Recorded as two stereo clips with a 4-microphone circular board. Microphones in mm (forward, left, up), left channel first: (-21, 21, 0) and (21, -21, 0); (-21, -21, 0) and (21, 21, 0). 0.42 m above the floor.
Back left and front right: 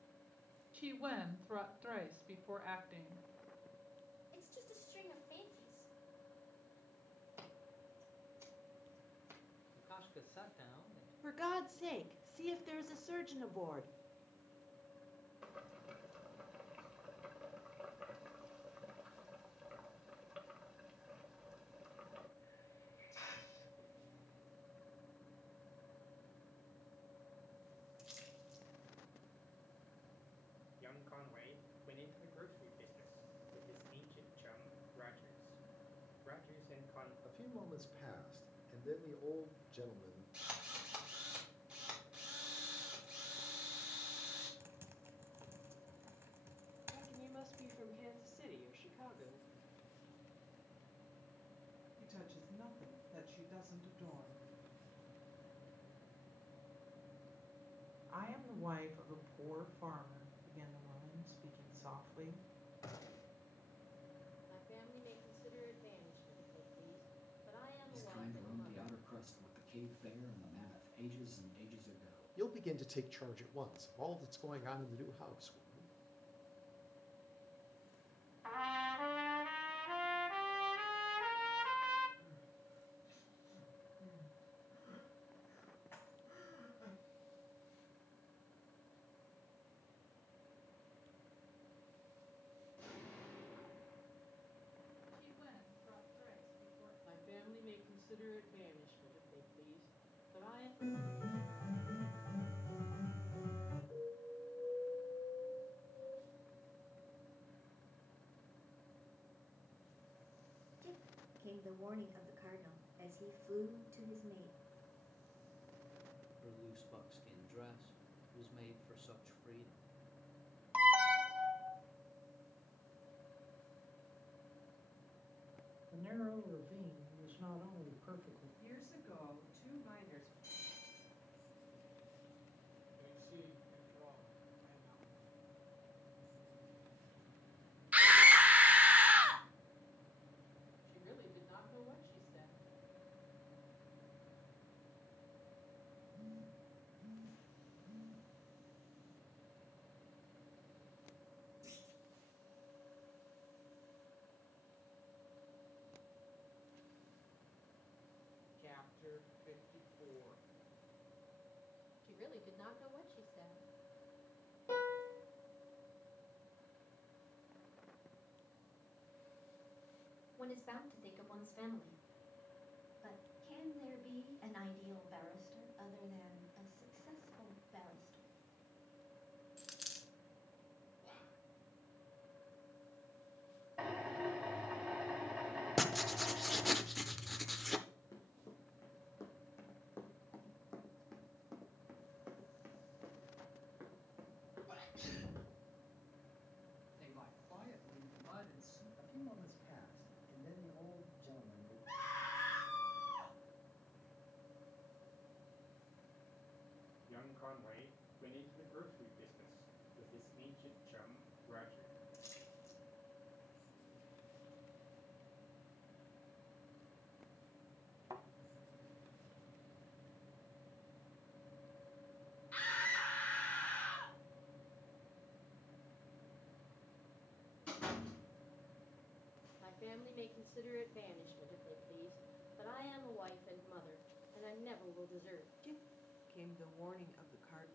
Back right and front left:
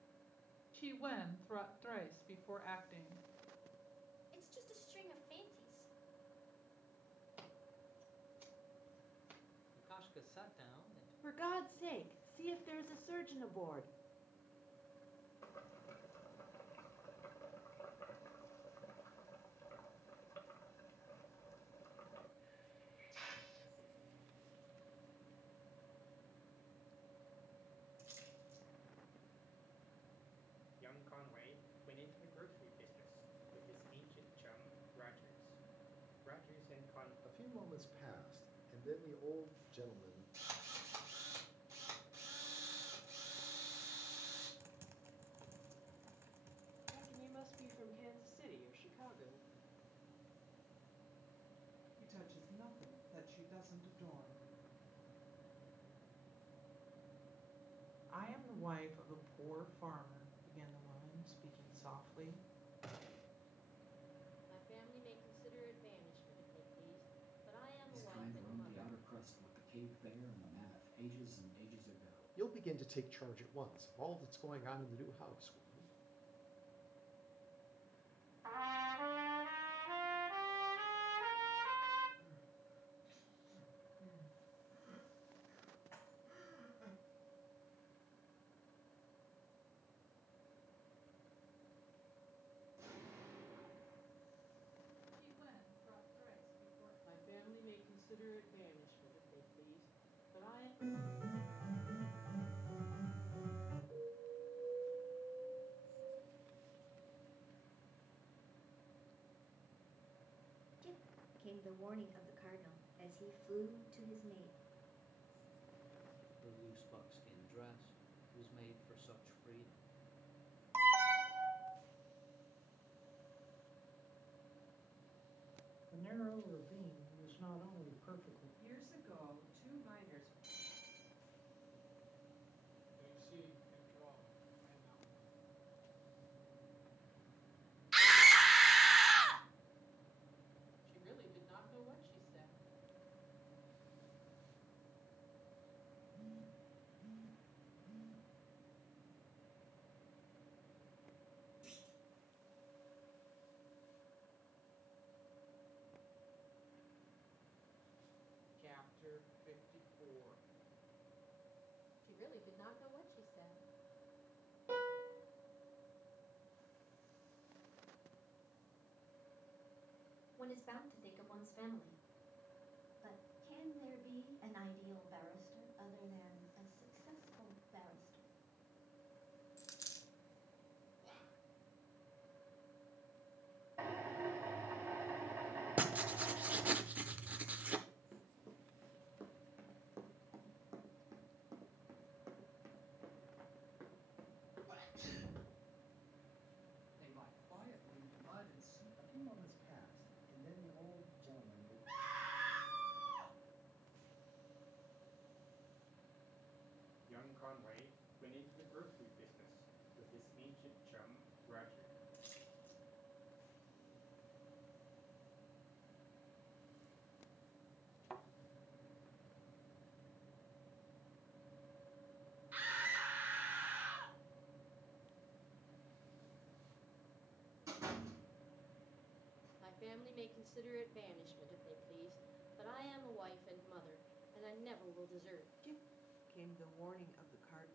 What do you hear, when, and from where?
0.7 s a woman speaking: 95° right, 1.0 m
4.3 s a woman speaking: 140° left, 1.9 m
7.4 s scissors: 10° right, 2.5 m
9.8 s a man speaking: 155° left, 1.1 m
11.2 s a woman speaking: 130° right, 0.8 m
15.4 s boiling: 120° right, 0.9 m
22.4 s a hiss: 140° left, 1.0 m
28.0 s a splash: 30° left, 1.3 m
30.8 s a man speaking: 170° left, 1.6 m
37.2 s a man speaking: 85° left, 1.0 m
40.3 s a drill: 25° left, 3.5 m
44.6 s typing on a keyboard: straight ahead, 0.6 m
46.9 s a woman speaking: 15° left, 1.2 m
52.0 s a woman speaking: 35° left, 2.5 m
58.1 s a woman speaking: 20° right, 1.4 m
62.8 s a gunshot: 130° left, 0.6 m
64.5 s a woman speaking: 160° left, 1.2 m
67.9 s a man speaking: 50° left, 3.5 m
72.4 s a man speaking: 135° right, 0.8 m
78.4 s a trumpet: 30° left, 1.4 m
82.2 s crying: 125° left, 4.5 m
85.9 s keys jangling: straight behind, 1.8 m
92.7 s an explosion: 75° left, 3.5 m
95.1 s a woman speaking: 75° left, 5.5 m
97.0 s a woman speaking: 170° right, 2.5 m
100.8 s a piano: 95° left, 4.5 m
103.9 s an alarm: 115° left, 5.5 m
110.8 s a woman speaking: 25° right, 1.8 m
116.4 s a man speaking: 160° right, 1.0 m
120.7 s an alarm: 10° left, 0.7 m
125.9 s a man speaking: 85° right, 1.7 m
128.6 s a woman speaking: 95° left, 4.5 m
130.4 s a bell: 120° left, 4.5 m
133.0 s a man speaking: 15° right, 2 m
137.9 s a scream: 35° right, 0.8 m
140.9 s a woman speaking: 140° left, 2.5 m
146.2 s a phone buzzing: 40° right, 0.5 m
151.6 s a clunk: 30° right, 2.5 m
158.6 s a woman speaking: 100° left, 1.8 m
162.0 s a woman speaking: 160° right, 1.5 m
164.7 s a piano: 95° left, 2.5 m
170.4 s a woman speaking: 175° right, 2 m
173.0 s a woman speaking: 55° left, 3.5 m
179.6 s a dropped coin: 135° right, 0.7 m
181.0 s whispering: 130° left, 0.8 m
183.8 s a drill: 25° left, 2 m
185.8 s writing: 45° left, 0.5 m
187.9 s running footsteps: 120° left, 1.9 m; by 195.6 s 5° right, 3 m
194.7 s a sneeze: 70° left, 3.5 m
197.0 s a woman speaking: 60° left, 5 m
199.0 s a man speaking: 90° left, 2.5 m
201.9 s a scream: 105° left, 5 m
207.1 s a man speaking: 125° left, 4 m
212.1 s a splash: 165° left, 1.2 m
218.1 s a thud: 50° right, 1.0 m
222.5 s a scream: 85° left, 1.0 m
227.7 s a door slam: 65° left, 4 m
229.6 s a woman speaking: 130° left, 1.1 m
235.6 s a woman speaking: straight behind, 0.9 m